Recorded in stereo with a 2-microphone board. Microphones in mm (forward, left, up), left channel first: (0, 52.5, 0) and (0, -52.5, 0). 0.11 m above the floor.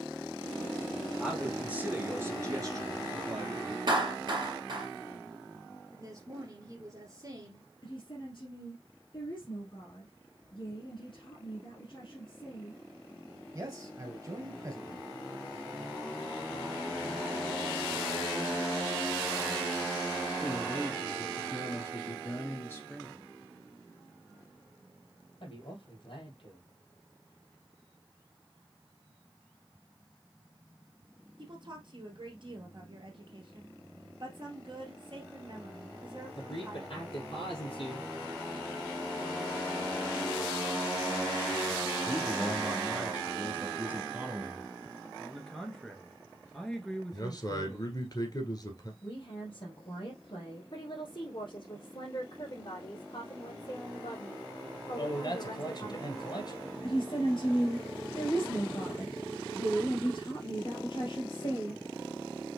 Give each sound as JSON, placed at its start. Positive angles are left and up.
{"t": 1.2, "sound": "a man speaking", "side_deg": -5, "distance_m": 1.7}
{"t": 3.9, "sound": "a clap", "side_deg": -50, "distance_m": 2.0}
{"t": 5.9, "sound": "a woman speaking", "side_deg": -35, "distance_m": 2.0}
{"t": 7.8, "sound": "a woman speaking", "side_deg": 55, "distance_m": 2.5}
{"t": 13.5, "sound": "a man speaking", "side_deg": -40, "distance_m": 2.5}
{"t": 20.4, "sound": "a man speaking", "side_deg": 20, "distance_m": 1.8}
{"t": 25.4, "sound": "a man speaking", "side_deg": 55, "distance_m": 3.5}
{"t": 31.4, "sound": "a woman speaking", "side_deg": -55, "distance_m": 2.0}
{"t": 36.4, "sound": "a man speaking", "side_deg": 60, "distance_m": 3.5}
{"t": 42.0, "sound": "a man speaking", "side_deg": -15, "distance_m": 1.1}
{"t": 45.2, "sound": "a man speaking", "side_deg": 5, "distance_m": 1.2}
{"t": 47.1, "sound": "a man speaking", "side_deg": 40, "distance_m": 1.6}
{"t": 49.0, "sound": "a woman speaking", "side_deg": 55, "distance_m": 3.0}
{"t": 50.7, "sound": "a woman speaking", "side_deg": 50, "distance_m": 3.5}
{"t": 55.0, "sound": "a man speaking", "side_deg": 45, "distance_m": 1.5}
{"t": 56.8, "sound": "a woman speaking", "side_deg": 55, "distance_m": 1.9}